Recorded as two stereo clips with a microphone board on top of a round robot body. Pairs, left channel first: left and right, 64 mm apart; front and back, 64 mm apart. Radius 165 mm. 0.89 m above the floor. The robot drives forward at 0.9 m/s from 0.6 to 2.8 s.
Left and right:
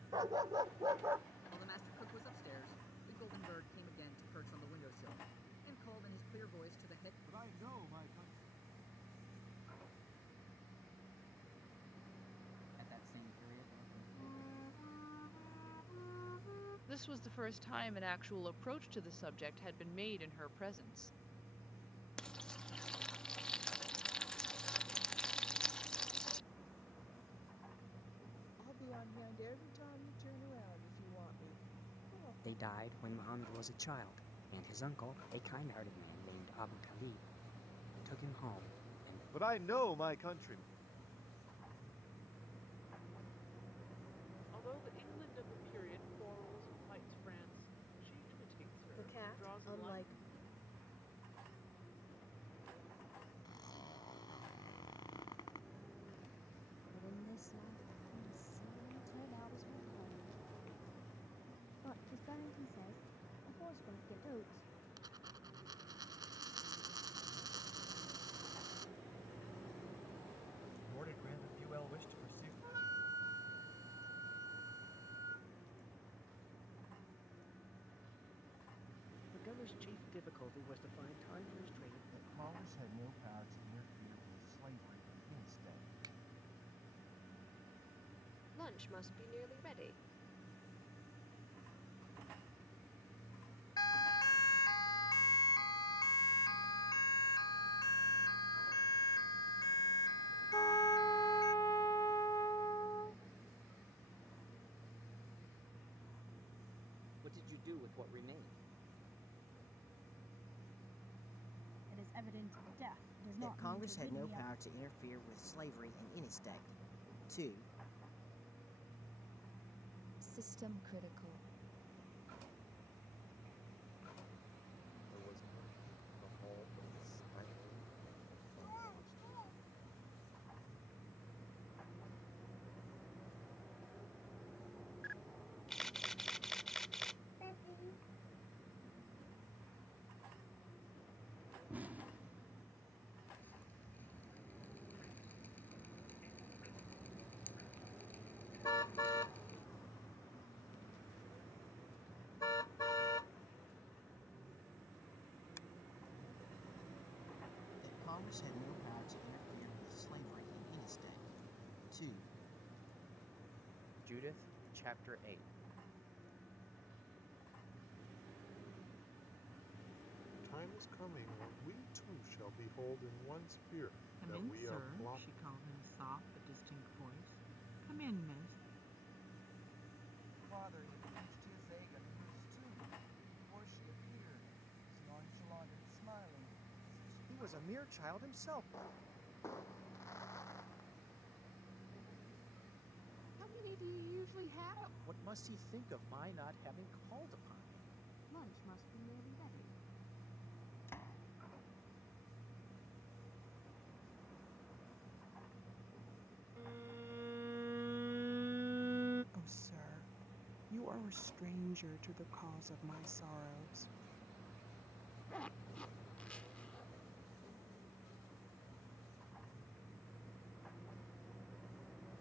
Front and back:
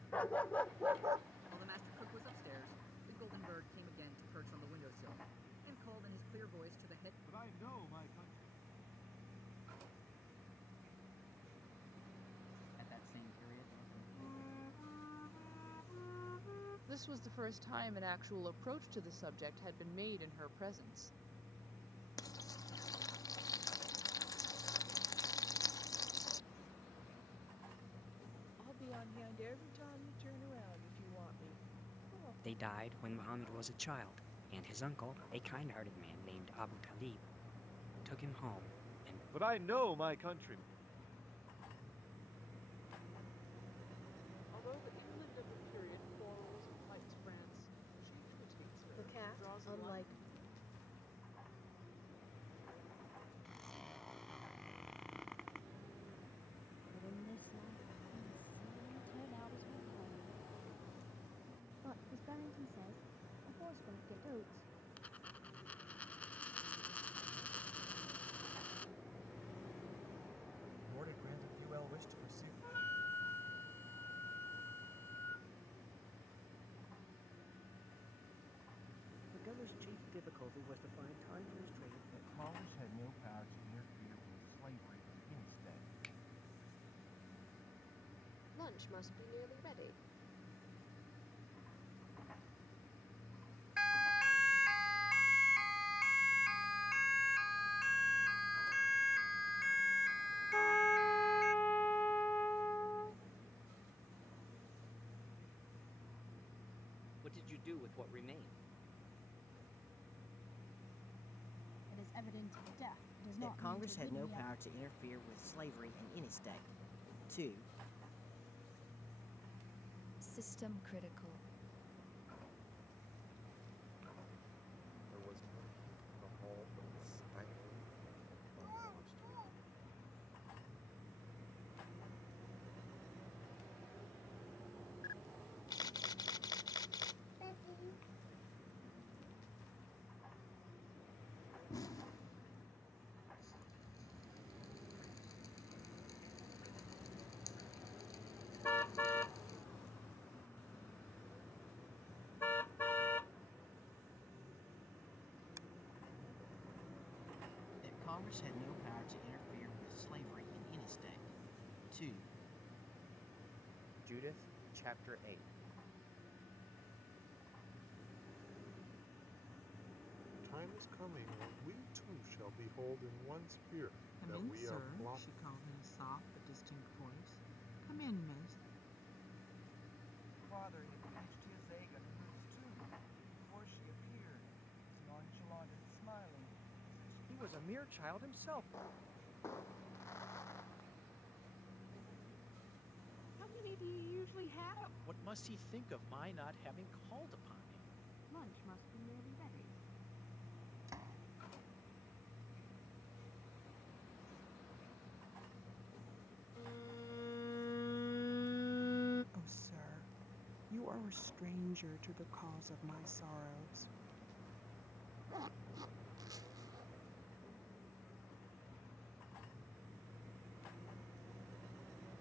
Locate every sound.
0.1 s a dog barking: 65° right; by 1.2 s 150° right
1.5 s a man speaking: 130° left; by 7.2 s 135° left
7.2 s a man speaking: 50° right
12.8 s a man speaking: 50° right
14.1 s a flute: 50° left
16.9 s a woman speaking: 170° left
22.2 s frying: 15° left
28.6 s a woman speaking: 70° left
32.4 s a man speaking: 85° left
39.3 s a man speaking: 130° left
44.5 s a woman speaking: 25° left
49.0 s a woman speaking: 45° left
53.5 s a zipper: 85° left
56.9 s a woman speaking: 60° left
61.8 s a woman speaking: 135° left
65.0 s a dropped coin: 70° right
70.9 s a man speaking: 150° left
72.6 s a flute: 55° right
79.3 s a man speaking: 155° left
82.1 s a man speaking: 60° right
86.0 s a finger snap: 80° right
88.5 s a woman speaking: 10° left
93.8 s a siren: 100° left; by 101.5 s 90° left
100.5 s a trumpet: 65° left
107.2 s a man speaking: 80° right
111.9 s a woman speaking: 35° right
113.4 s a man speaking: 50° left
120.2 s a woman speaking: 90° right
125.1 s a man speaking: 100° left
128.6 s a child speaking: 140° left
135.0 s a camera shutter: 5° left
137.4 s a child speaking: 35° left
141.7 s an explosion: 25° right
143.4 s dripping: 30° left
148.6 s a car horn: 60° left
155.6 s a finger snap: 140° left
157.8 s a man speaking: 70° left
164.1 s a man speaking: 135° right
170.3 s a man speaking: 135° left
174.2 s a woman speaking: 30° right
180.3 s a woman speaking: 55° right
187.3 s a man speaking: 120° right
188.7 s a pop: 45° left
193.4 s a woman speaking: 50° right
195.1 s a man speaking: 85° right
198.3 s a woman speaking: 65° left
200.9 s a door slam: 145° left
206.6 s a violin: 35° right
209.3 s a woman speaking: 135° right
215.3 s a zipper: 165° left